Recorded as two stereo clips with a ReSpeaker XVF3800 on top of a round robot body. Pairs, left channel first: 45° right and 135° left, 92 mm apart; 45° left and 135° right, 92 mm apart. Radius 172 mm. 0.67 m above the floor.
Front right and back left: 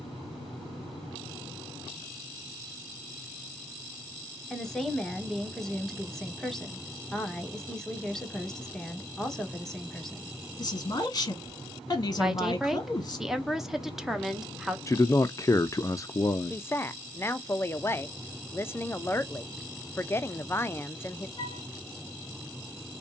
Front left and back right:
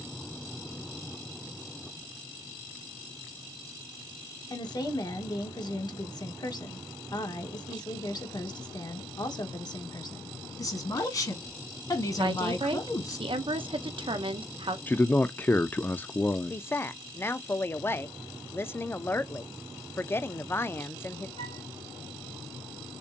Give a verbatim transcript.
And the same man being presumed to be the same person, I is easily here supposed to stand also for the same person. This is my ship, and these are my clothes. The Empress had determined how to... She did not care to ask why. He sat, now fully awake, listening alertly, forgetting the viands in his...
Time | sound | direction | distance
4.5 | a woman speaking | 40° left | 1.3 m
10.6 | a woman speaking | 5° left | 1.2 m
12.2 | a woman speaking | 140° right | 1.0 m
14.9 | a man speaking | 15° right | 0.6 m
16.5 | a woman speaking | straight ahead | 0.6 m
21.4 | a flute | 5° left | 0.6 m